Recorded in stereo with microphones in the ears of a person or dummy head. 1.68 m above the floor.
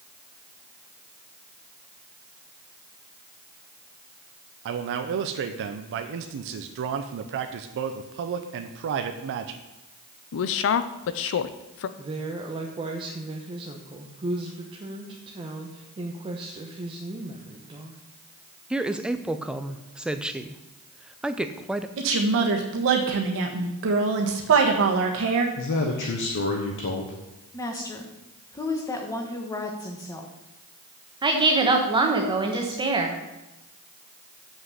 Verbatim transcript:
I will now illustrate them by instances drawn from the practice both of public and private magic. It was sharp but short. There, likewise, he met his uncle, who's returned to town in quest of his new married daughter. Here is April come, said she. I get quite a... It's your mother's blood coming out, girl, in spite of all our care. Is that a true story you told? Master, who is that one who rides himself? I gave it up long ago in despair.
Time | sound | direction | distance
4.7 | a man speaking | 60° right (ahead or behind) | 0.7 m
10.3 | a woman speaking | 55° left (ahead or behind) | 0.6 m
12.0 | a woman speaking | 25° right (ahead or behind) | 1.1 m
18.7 | a woman speaking | 5° right (ahead or behind) | 0.6 m
22.0 | a woman speaking | 60° right (ahead or behind) | 1.5 m
25.6 | a man speaking | 55° left (ahead or behind) | 1.1 m
27.5 | a woman speaking | 15° left (ahead or behind) | 1.4 m
31.2 | a woman speaking | 20° right (ahead or behind) | 1.3 m